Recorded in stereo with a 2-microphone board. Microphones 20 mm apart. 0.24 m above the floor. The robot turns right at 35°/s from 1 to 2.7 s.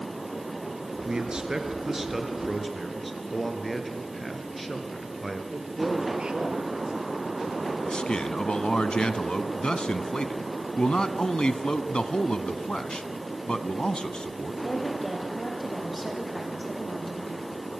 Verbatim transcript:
We inspect the stunted rosemaries along the edge of a path sheltered by a closed shawl. The skin of a large antelope, thus inflated, will not only float the whole of the flesh, but will also support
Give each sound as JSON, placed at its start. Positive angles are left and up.
{"t": 1.1, "sound": "a man speaking", "azimuth_deg": -50, "distance_m": 4.0}
{"t": 5.5, "sound": "a man speaking", "side_deg": -65, "distance_m": 5.0}
{"t": 7.8, "sound": "a man speaking", "side_deg": 55, "distance_m": 1.9}
{"t": 14.6, "sound": "a woman speaking", "side_deg": 0, "distance_m": 8.5}